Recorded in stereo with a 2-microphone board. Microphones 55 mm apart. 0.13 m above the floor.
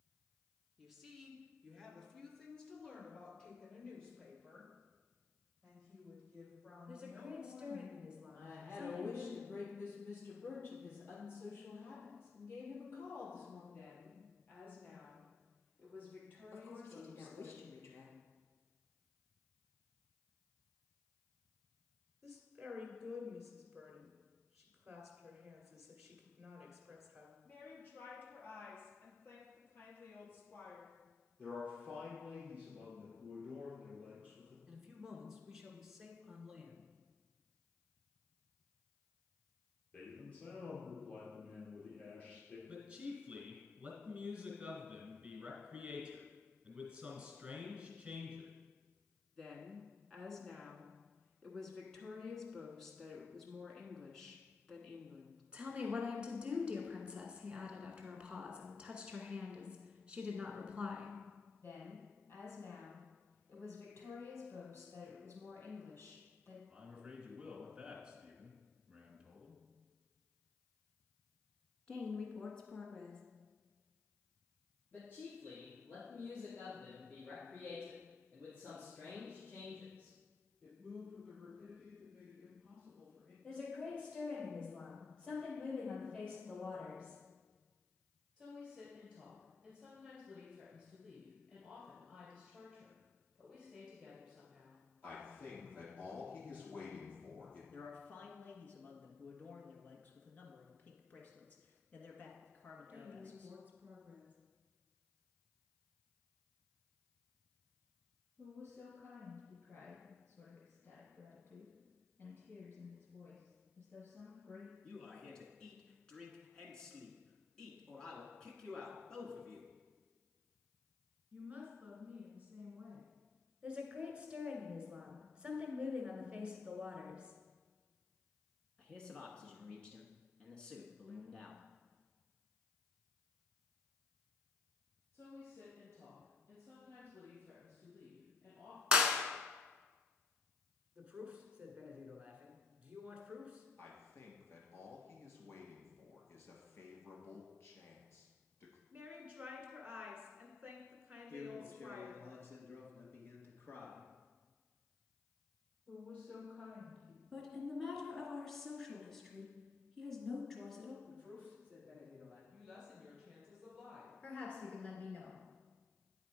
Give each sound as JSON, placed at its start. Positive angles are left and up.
{"t": 0.8, "sound": "a woman speaking", "side_deg": -5, "distance_m": 1.1}
{"t": 6.9, "sound": "a woman speaking", "side_deg": -20, "distance_m": 1.2}
{"t": 8.3, "sound": "a woman speaking", "side_deg": 45, "distance_m": 3.5}
{"t": 13.7, "sound": "a woman speaking", "side_deg": 40, "distance_m": 3.5}
{"t": 16.5, "sound": "a woman speaking", "side_deg": 60, "distance_m": 2.0}
{"t": 22.2, "sound": "a woman speaking", "side_deg": -10, "distance_m": 1.5}
{"t": 27.4, "sound": "a woman speaking", "side_deg": 40, "distance_m": 2.5}
{"t": 31.4, "sound": "a man speaking", "side_deg": 30, "distance_m": 3.5}
{"t": 34.7, "sound": "a man speaking", "side_deg": -5, "distance_m": 1.3}
{"t": 39.9, "sound": "a man speaking", "side_deg": 25, "distance_m": 3.0}
{"t": 42.7, "sound": "a man speaking", "side_deg": -20, "distance_m": 1.9}
{"t": 49.4, "sound": "a woman speaking", "side_deg": 10, "distance_m": 1.2}
{"t": 55.5, "sound": "a woman speaking", "side_deg": -20, "distance_m": 1.0}
{"t": 61.6, "sound": "a woman speaking", "side_deg": 55, "distance_m": 3.0}
{"t": 66.7, "sound": "a man speaking", "side_deg": -10, "distance_m": 1.6}
{"t": 71.9, "sound": "a woman speaking", "side_deg": 20, "distance_m": 1.3}
{"t": 74.9, "sound": "a man speaking", "side_deg": 35, "distance_m": 2.5}
{"t": 80.6, "sound": "a man speaking", "side_deg": 25, "distance_m": 3.5}
{"t": 83.4, "sound": "a woman speaking", "side_deg": 20, "distance_m": 3.0}
{"t": 88.4, "sound": "a woman speaking", "side_deg": 10, "distance_m": 2.5}
{"t": 95.0, "sound": "a man speaking", "side_deg": 35, "distance_m": 3.5}
{"t": 97.7, "sound": "a man speaking", "side_deg": 35, "distance_m": 1.6}
{"t": 102.9, "sound": "a woman speaking", "side_deg": -35, "distance_m": 1.4}
{"t": 108.4, "sound": "a woman speaking", "side_deg": 40, "distance_m": 2.5}
{"t": 114.8, "sound": "a man speaking", "side_deg": 15, "distance_m": 1.4}
{"t": 121.3, "sound": "a woman speaking", "side_deg": -25, "distance_m": 1.8}
{"t": 123.6, "sound": "a woman speaking", "side_deg": -20, "distance_m": 1.3}
{"t": 128.8, "sound": "a man speaking", "side_deg": 20, "distance_m": 1.2}
{"t": 135.1, "sound": "a woman speaking", "side_deg": 55, "distance_m": 2.5}
{"t": 138.9, "sound": "a clap", "side_deg": -15, "distance_m": 0.9}
{"t": 140.9, "sound": "a man speaking", "side_deg": -20, "distance_m": 1.2}
{"t": 143.8, "sound": "a man speaking", "side_deg": 55, "distance_m": 1.9}
{"t": 148.9, "sound": "a woman speaking", "side_deg": -20, "distance_m": 1.2}
{"t": 151.3, "sound": "a man speaking", "side_deg": 45, "distance_m": 1.7}
{"t": 155.9, "sound": "a woman speaking", "side_deg": 20, "distance_m": 3.0}
{"t": 157.3, "sound": "a woman speaking", "side_deg": 5, "distance_m": 1.6}
{"t": 161.1, "sound": "a man speaking", "side_deg": 35, "distance_m": 3.5}
{"t": 162.5, "sound": "a woman speaking", "side_deg": 10, "distance_m": 2.5}
{"t": 164.2, "sound": "a woman speaking", "side_deg": 30, "distance_m": 2.0}